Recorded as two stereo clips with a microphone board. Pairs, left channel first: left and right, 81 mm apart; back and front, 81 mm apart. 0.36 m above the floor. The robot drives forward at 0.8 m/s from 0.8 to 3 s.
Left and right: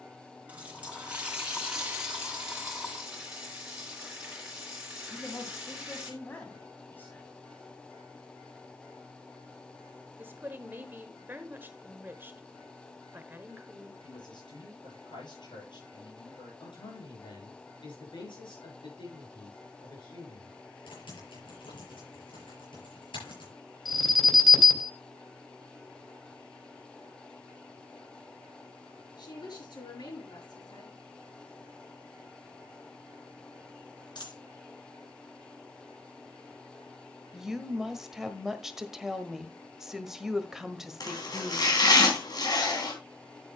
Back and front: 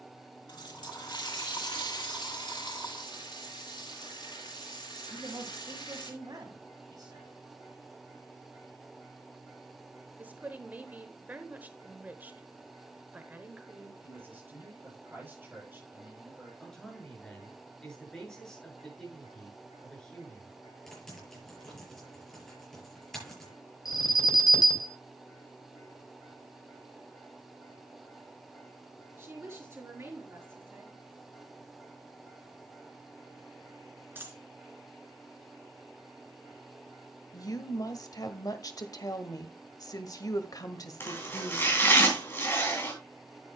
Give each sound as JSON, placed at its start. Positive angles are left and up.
{"t": 0.5, "sound": "a running tap", "azimuth_deg": -160, "distance_m": 2.5}
{"t": 5.1, "sound": "a man speaking", "azimuth_deg": 25, "distance_m": 3.0}
{"t": 10.2, "sound": "a woman speaking", "azimuth_deg": -50, "distance_m": 1.3}
{"t": 14.0, "sound": "a man speaking", "azimuth_deg": 70, "distance_m": 8.0}
{"t": 16.6, "sound": "a man speaking", "azimuth_deg": 100, "distance_m": 6.5}
{"t": 20.9, "sound": "typing on a keyboard", "azimuth_deg": 95, "distance_m": 6.5}
{"t": 23.9, "sound": "an alarm", "azimuth_deg": 180, "distance_m": 3.0}
{"t": 29.2, "sound": "a woman speaking", "azimuth_deg": 60, "distance_m": 6.0}
{"t": 34.1, "sound": "a dropped coin", "azimuth_deg": 60, "distance_m": 2.5}
{"t": 37.3, "sound": "a woman speaking", "azimuth_deg": -175, "distance_m": 1.3}
{"t": 41.0, "sound": "chopping", "azimuth_deg": 120, "distance_m": 3.5}